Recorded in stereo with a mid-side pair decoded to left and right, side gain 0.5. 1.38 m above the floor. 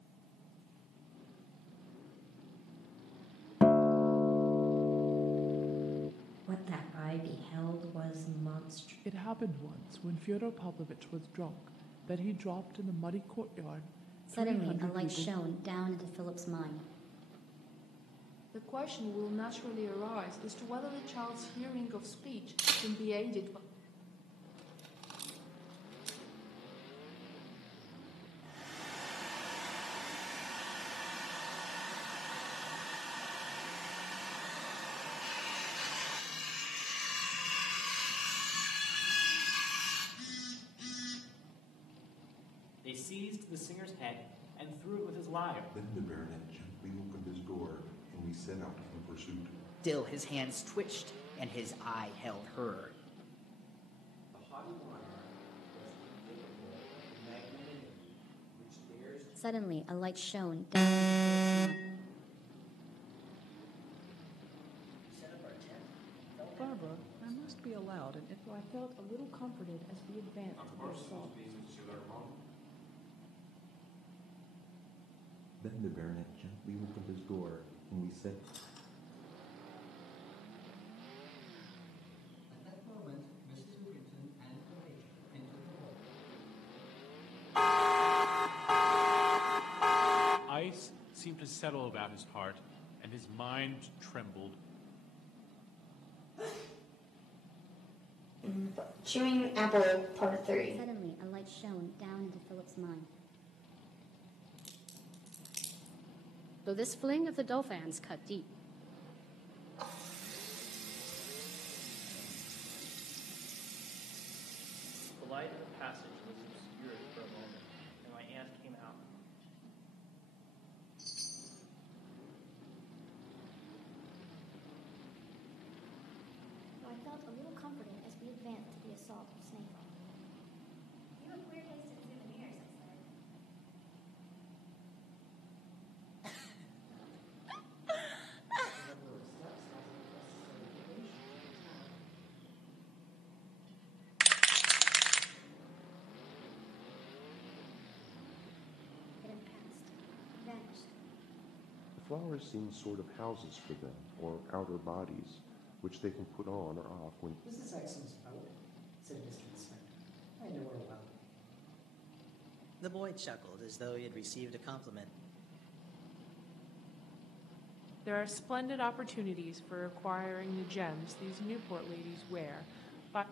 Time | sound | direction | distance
3.6 | a guitar | 20° left | 0.6 m
6.5 | a woman speaking | 45° right | 1.7 m
9.1 | a woman speaking | 15° right | 0.6 m
14.3 | a woman speaking | 25° right | 1.8 m
18.5 | a woman speaking | 20° left | 1.5 m
22.6 | a camera shutter | 60° right | 1.7 m
28.4 | a hair dryer | 25° right | 1.8 m
35.2 | cutlery clinking | 40° left | 4 m
40.2 | a phone buzzing | 40° left | 4.5 m
42.8 | a man speaking | 65° left | 2 m
45.7 | a man speaking | 25° left | 4.5 m
49.8 | a man speaking | 15° left | 0.9 m
54.3 | a man speaking | 30° right | 4 m
59.4 | a woman speaking | 30° left | 0.5 m
60.8 | an alarm | 10° left | 0.6 m
65.1 | a man speaking | 35° left | 6 m
66.6 | a woman speaking | 50° right | 0.8 m
68.5 | a woman speaking | 10° left | 1.0 m
70.5 | a man speaking | 5° left | 7.5 m
75.6 | a man speaking | 50° right | 0.9 m
78.4 | a squeak | 50° left | 6.5 m
82.5 | a man speaking | straight ahead | 7.5 m
87.5 | a buzzer | 20° left | 0.6 m
90.5 | a man speaking | 70° left | 0.7 m
96.4 | a sneeze | 5° left | 3.5 m
98.4 | chewing | 10° left | 1.1 m
100.7 | a woman speaking | 55° right | 0.8 m
104.6 | a crack | 20° right | 3.5 m
106.7 | a woman speaking | 25° right | 0.5 m
109.8 | a running tap | 55° right | 1.6 m
115.2 | a man speaking | 60° right | 1.9 m
121.0 | a chime | 10° left | 8 m
126.8 | a woman speaking | 40° right | 2 m
131.2 | a woman speaking | 10° left | 8 m
136.2 | a giggle | straight ahead | 0.7 m
138.8 | a woman speaking | 30° right | 3 m
144.2 | a rattle | 25° right | 0.6 m
149.2 | a woman speaking | 20° left | 3 m
152.0 | a man speaking | 40° left | 0.5 m
157.4 | a man speaking | 15° right | 3 m
162.8 | a man speaking | 55° right | 0.8 m
168.1 | a woman speaking | 25° left | 0.7 m